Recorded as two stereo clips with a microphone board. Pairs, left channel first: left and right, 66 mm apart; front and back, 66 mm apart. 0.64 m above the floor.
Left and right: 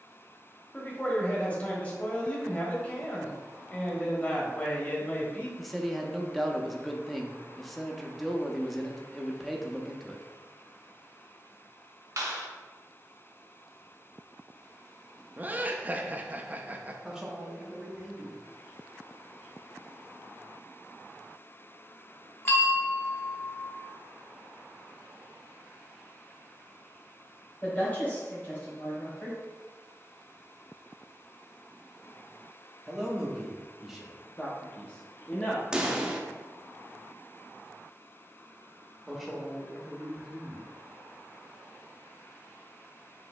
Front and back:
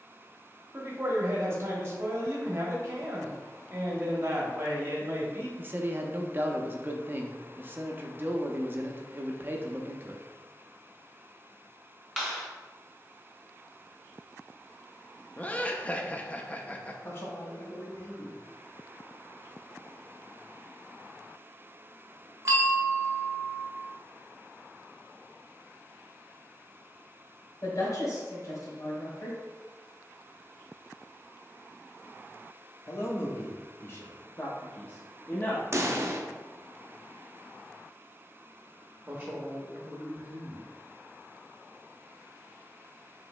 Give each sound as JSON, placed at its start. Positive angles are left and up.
{"t": 0.7, "sound": "a man speaking", "azimuth_deg": 145, "distance_m": 1.2}
{"t": 5.6, "sound": "a man speaking", "azimuth_deg": 180, "distance_m": 0.6}
{"t": 12.2, "sound": "a clap", "azimuth_deg": -90, "distance_m": 1.3}
{"t": 15.4, "sound": "laughter", "azimuth_deg": -50, "distance_m": 0.6}
{"t": 17.0, "sound": "a man speaking", "azimuth_deg": -15, "distance_m": 1.1}
{"t": 22.4, "sound": "a bell", "azimuth_deg": 140, "distance_m": 0.7}
{"t": 27.6, "sound": "a woman speaking", "azimuth_deg": 30, "distance_m": 2.0}
{"t": 32.9, "sound": "a man speaking", "azimuth_deg": -10, "distance_m": 1.0}
{"t": 34.4, "sound": "a man speaking", "azimuth_deg": 40, "distance_m": 0.8}
{"t": 35.7, "sound": "a pop", "azimuth_deg": -160, "distance_m": 0.6}
{"t": 39.1, "sound": "a man speaking", "azimuth_deg": -170, "distance_m": 0.9}